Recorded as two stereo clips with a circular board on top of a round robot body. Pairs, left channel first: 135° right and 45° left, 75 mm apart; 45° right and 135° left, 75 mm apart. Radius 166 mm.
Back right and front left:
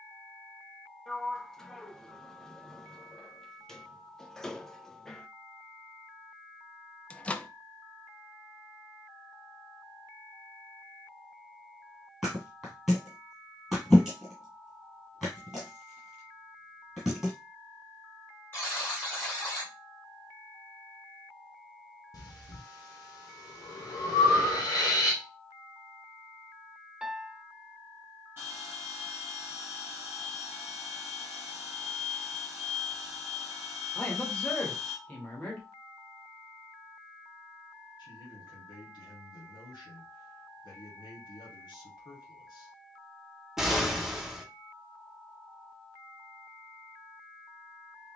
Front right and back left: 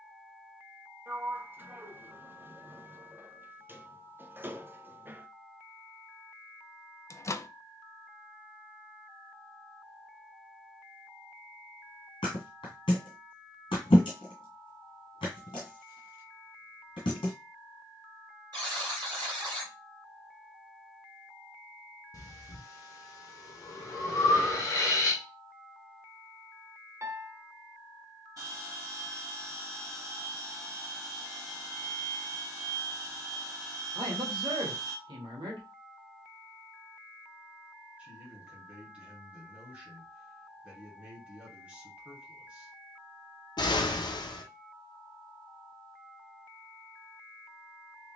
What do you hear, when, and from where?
1.1 s a sliding door: 150° left, 0.6 m
7.1 s a microwave: 70° right, 0.5 m
12.2 s a thud: 40° right, 1.4 m
18.5 s a buzzer: 160° left, 1.6 m
22.1 s breathing: 95° right, 0.7 m
27.0 s a piano: 120° left, 0.5 m
28.4 s a bell: 105° left, 0.7 m
34.0 s a man speaking: 155° left, 1.3 m
38.0 s a man speaking: 150° right, 2 m
43.6 s an explosion: 40° right, 0.8 m